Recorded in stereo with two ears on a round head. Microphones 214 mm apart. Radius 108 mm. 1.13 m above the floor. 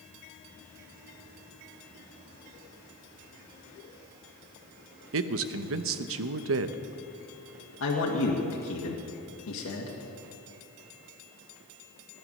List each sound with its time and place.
5.1 s a man speaking: 60° right (ahead or behind), 0.9 m
7.8 s a man speaking: 65° left (ahead or behind), 2.0 m